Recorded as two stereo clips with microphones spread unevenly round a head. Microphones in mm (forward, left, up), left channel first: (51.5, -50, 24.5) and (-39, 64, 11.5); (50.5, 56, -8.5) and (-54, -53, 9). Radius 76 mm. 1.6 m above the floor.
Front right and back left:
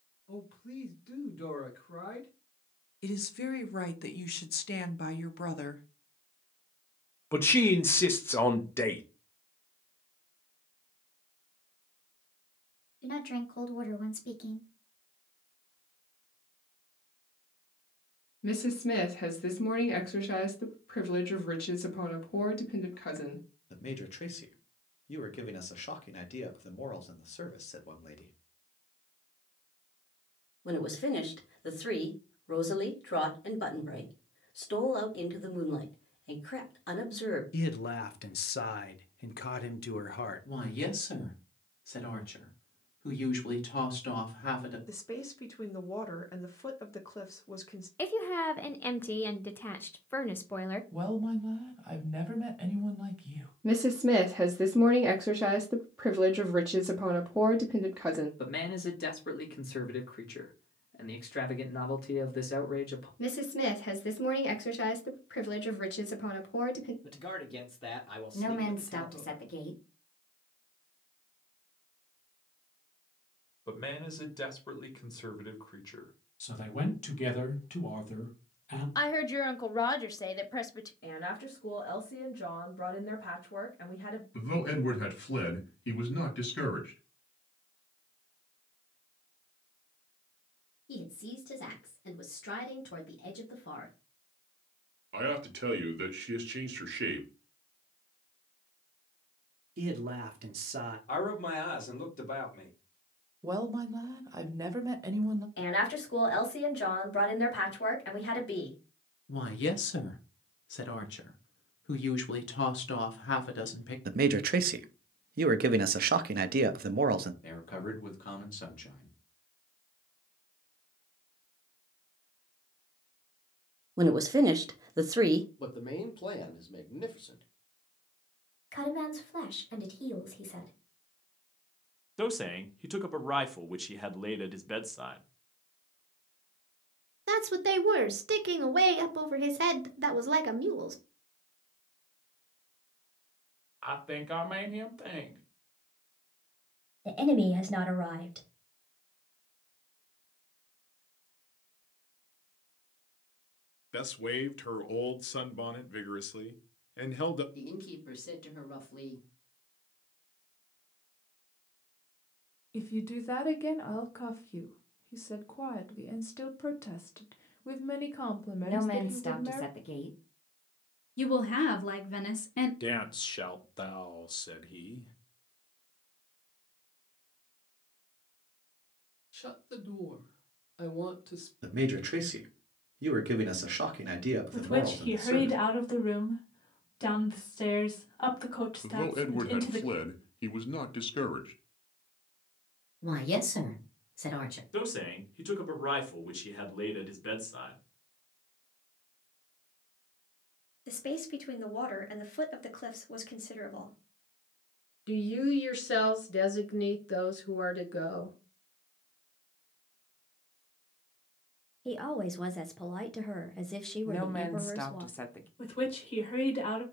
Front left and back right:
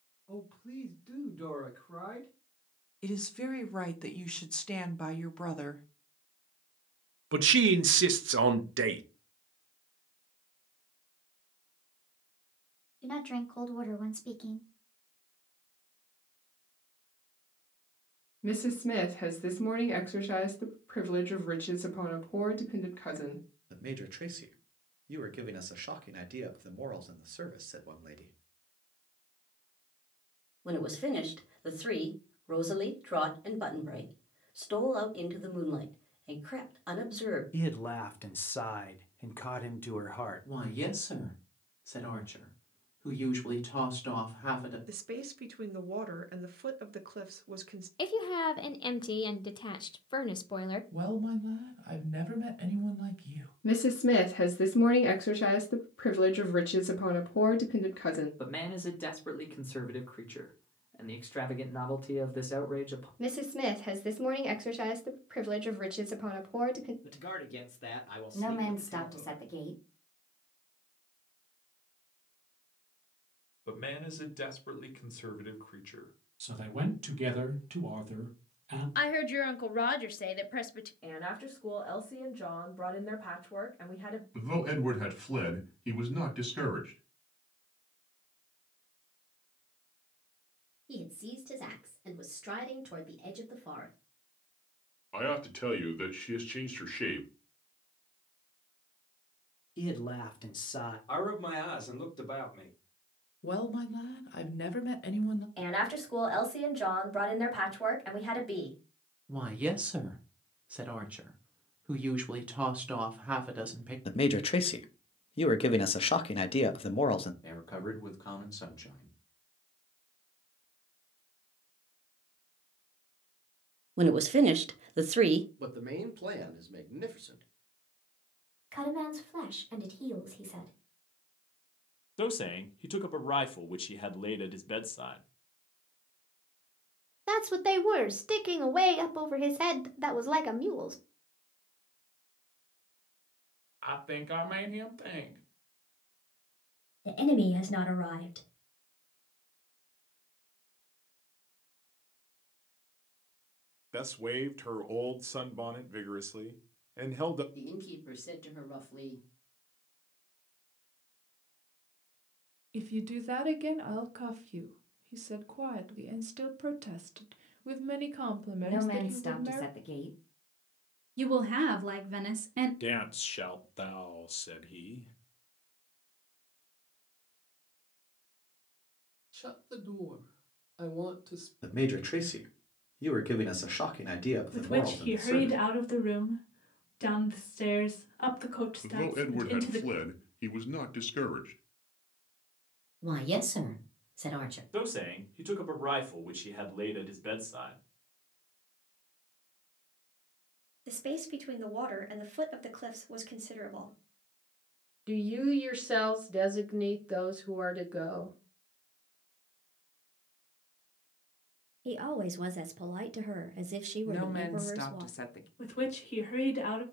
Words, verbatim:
Oh, please do, Dora cried. It is very right that you should stand by your brother. But she insists on date. Do not drink cold water when speaking. Missus Smith has this morning exercised the privilege of riches upon a poor dependent cousin. But Major Tracy, you are giving us a shocking idea of the morals in the service, said one lady. When it was finished, the three, Rosalie, Trot, and Button-Bright, stole out into the moonlight and crept unobserved. He had laughed and sighed and caught him to her heart. Why, yes, sir, said Archer, who usually tossed off half a dozen. The space between the water and the foot of the cliffs was cons- If you have an empty and detached furnace boiler. Well, my lad, I've never met anyone like you. Missus Smith has this morning exercised the privilege of riches upon a poor dependent cousin. But man is a desperately conservative creature, and the extravagant novelty of this outrage upon... Missus Smith has this morning exercised the privilege of riches upon a poor dependent... But to guard against that, I will... No man stopped us at the gate. But man is a desperately conservative creature. So they went together to Arthur and... I heard your Uncle Roger say that Presbyterian... And after school, Elsie and John brought in their patchwork, and we had a... But though Edward had fled, he was not discouraged. He had seized his axe and was striding toward the edge of the forest. I ought to tell you that she has changed her shape. He had laughed and sighed. I rubbed my eyes and looked about me. Well, my lad, I've never met anyone like... And after school, Elsie and John brought in their patchwork, and we had a bee. Why, yes, sir, said Archer, who usually tossed off half a dozen picnics. But Major Tracy, you are giving us a shocking idea of the morals in... They are covered with common sunshine. When it was finished, the three... But the main plan is magnificent. Cut a man's flesh, and it heals, he said. So saying, he took up a rifle which he had laid at his bedside. That's what they were, sticking away up over his head that was like a mule's. I think I made him think. The enemy has not arrived. Bess waved her old sunbonnet vigorously and held up. The innkeeper said to her roughly, If you do that again, I'll cuff you, he said quietly, and still protested, with many compliments. No man stopped us at the gate. You will have, like Venice, and... Dance shalt thou, said he. Shut the door. I want to speak. But Major Tracy, you are giving us a shocking idea of the morals. With which he hurried out of the room, down the stairs, up the coach steps. Though Edward had fled, he was not discouraged. Why, yes, sir, said Archer. So saying, he took up a rifle which he had laid at his bedside. The space between the water and the foot of the cliffs was considerable. Do you yourselves designate those who are to go? He always was as polite to her as if she were no the emperor's wife. No man stopped us at the... With which he hurried out of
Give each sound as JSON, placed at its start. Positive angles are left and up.
{"t": 0.3, "sound": "a man speaking", "azimuth_deg": -35, "distance_m": 1.6}
{"t": 3.0, "sound": "a woman speaking", "azimuth_deg": -40, "distance_m": 0.8}
{"t": 7.3, "sound": "a man speaking", "azimuth_deg": -130, "distance_m": 0.7}
{"t": 13.0, "sound": "a woman speaking", "azimuth_deg": -40, "distance_m": 1.2}
{"t": 18.4, "sound": "a woman speaking", "azimuth_deg": -30, "distance_m": 1.8}
{"t": 23.7, "sound": "a man speaking", "azimuth_deg": -100, "distance_m": 1.0}
{"t": 30.6, "sound": "a woman speaking", "azimuth_deg": -50, "distance_m": 2.5}
{"t": 37.5, "sound": "a man speaking", "azimuth_deg": -30, "distance_m": 0.8}
{"t": 40.5, "sound": "a woman speaking", "azimuth_deg": -30, "distance_m": 2.0}
{"t": 44.9, "sound": "a woman speaking", "azimuth_deg": -120, "distance_m": 0.7}
{"t": 48.0, "sound": "a woman speaking", "azimuth_deg": 5, "distance_m": 0.5}
{"t": 50.9, "sound": "a woman speaking", "azimuth_deg": -145, "distance_m": 1.6}
{"t": 53.6, "sound": "a woman speaking", "azimuth_deg": 45, "distance_m": 0.6}
{"t": 58.4, "sound": "a man speaking", "azimuth_deg": -35, "distance_m": 1.9}
{"t": 63.2, "sound": "a woman speaking", "azimuth_deg": -50, "distance_m": 1.3}
{"t": 67.0, "sound": "a man speaking", "azimuth_deg": 0, "distance_m": 1.3}
{"t": 68.3, "sound": "a woman speaking", "azimuth_deg": -25, "distance_m": 1.7}
{"t": 73.7, "sound": "a man speaking", "azimuth_deg": 10, "distance_m": 1.5}
{"t": 76.4, "sound": "a man speaking", "azimuth_deg": -90, "distance_m": 1.5}
{"t": 79.0, "sound": "a woman speaking", "azimuth_deg": 15, "distance_m": 0.7}
{"t": 81.0, "sound": "a woman speaking", "azimuth_deg": -45, "distance_m": 1.7}
{"t": 84.3, "sound": "a man speaking", "azimuth_deg": -50, "distance_m": 3.0}
{"t": 90.9, "sound": "a woman speaking", "azimuth_deg": -50, "distance_m": 1.4}
{"t": 95.1, "sound": "a man speaking", "azimuth_deg": 130, "distance_m": 1.0}
{"t": 99.8, "sound": "a man speaking", "azimuth_deg": 105, "distance_m": 0.8}
{"t": 101.1, "sound": "a man speaking", "azimuth_deg": -15, "distance_m": 2.0}
{"t": 103.4, "sound": "a woman speaking", "azimuth_deg": 60, "distance_m": 0.9}
{"t": 105.6, "sound": "a woman speaking", "azimuth_deg": -45, "distance_m": 2.5}
{"t": 109.3, "sound": "a woman speaking", "azimuth_deg": -50, "distance_m": 0.8}
{"t": 114.0, "sound": "a man speaking", "azimuth_deg": 100, "distance_m": 0.6}
{"t": 117.4, "sound": "a man speaking", "azimuth_deg": -25, "distance_m": 1.6}
{"t": 124.0, "sound": "a woman speaking", "azimuth_deg": -165, "distance_m": 0.6}
{"t": 125.6, "sound": "a man speaking", "azimuth_deg": -110, "distance_m": 1.0}
{"t": 128.7, "sound": "a woman speaking", "azimuth_deg": -50, "distance_m": 2.5}
{"t": 132.2, "sound": "a man speaking", "azimuth_deg": 30, "distance_m": 0.6}
{"t": 137.3, "sound": "a woman speaking", "azimuth_deg": 145, "distance_m": 0.8}
{"t": 143.8, "sound": "a woman speaking", "azimuth_deg": -145, "distance_m": 1.4}
{"t": 147.1, "sound": "a woman speaking", "azimuth_deg": 35, "distance_m": 1.1}
{"t": 153.9, "sound": "a man speaking", "azimuth_deg": -60, "distance_m": 0.7}
{"t": 157.5, "sound": "a woman speaking", "azimuth_deg": -30, "distance_m": 2.0}
{"t": 162.7, "sound": "a woman speaking", "azimuth_deg": -120, "distance_m": 0.6}
{"t": 168.6, "sound": "a woman speaking", "azimuth_deg": -5, "distance_m": 0.7}
{"t": 171.2, "sound": "a woman speaking", "azimuth_deg": -90, "distance_m": 0.7}
{"t": 172.8, "sound": "a man speaking", "azimuth_deg": 0, "distance_m": 0.7}
{"t": 179.3, "sound": "a woman speaking", "azimuth_deg": -70, "distance_m": 1.7}
{"t": 181.6, "sound": "a man speaking", "azimuth_deg": 125, "distance_m": 0.9}
{"t": 184.5, "sound": "a woman speaking", "azimuth_deg": 10, "distance_m": 1.7}
{"t": 188.8, "sound": "a man speaking", "azimuth_deg": 5, "distance_m": 0.7}
{"t": 193.0, "sound": "a woman speaking", "azimuth_deg": -80, "distance_m": 1.5}
{"t": 194.7, "sound": "a man speaking", "azimuth_deg": -55, "distance_m": 1.8}
{"t": 200.9, "sound": "a woman speaking", "azimuth_deg": -90, "distance_m": 1.1}
{"t": 205.1, "sound": "a woman speaking", "azimuth_deg": -50, "distance_m": 1.0}
{"t": 211.8, "sound": "a woman speaking", "azimuth_deg": -135, "distance_m": 0.7}
{"t": 214.1, "sound": "a woman speaking", "azimuth_deg": 25, "distance_m": 0.9}
{"t": 215.6, "sound": "a woman speaking", "azimuth_deg": 0, "distance_m": 1.7}